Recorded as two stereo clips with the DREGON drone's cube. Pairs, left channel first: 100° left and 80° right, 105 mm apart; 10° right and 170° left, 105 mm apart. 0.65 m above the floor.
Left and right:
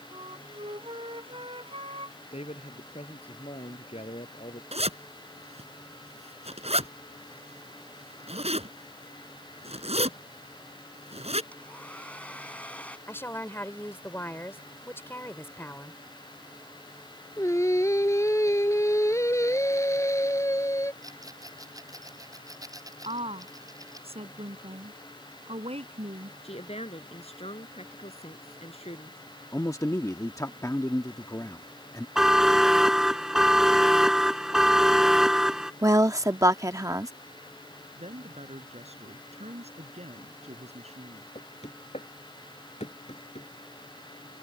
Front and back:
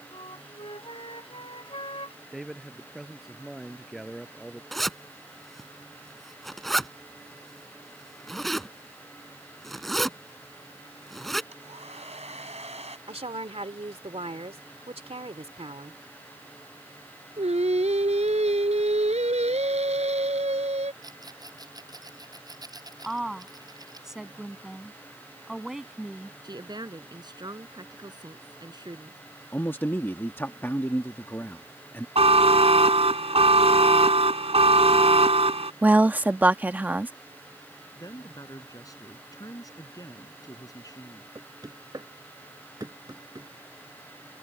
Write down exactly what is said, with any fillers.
David had the presence of mind to gather up all the... I shall learn how to use the wires which carry this power. Ah, said Gwynplaine. Awake me. She abounded in strong practical sense and shrewdness. Almost immediately, Top bounded into the corral, and... Well, said Blockhead Hans. Then the battered jester turns again to his machine.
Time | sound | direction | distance
0.1 | a flute | 45° right | ?
2.3 | a man speaking | 80° left | ?
4.7 | a zipper | 100° right | ?
11.5 | a hair dryer | straight behind | ?
13.1 | a woman speaking | 165° left | ?
17.4 | singing | 165° left | ?
21.0 | a rattle | 135° right | ?
23.0 | a woman speaking | 105° right | ?
26.4 | a woman speaking | 120° left | ?
29.5 | a man speaking | 55° left | ?
32.1 | a buzzer | 165° right | ?
35.8 | a woman speaking | 120° right | ?
38.0 | a woman speaking | 65° right | ?
41.4 | knocking | 115° left | ?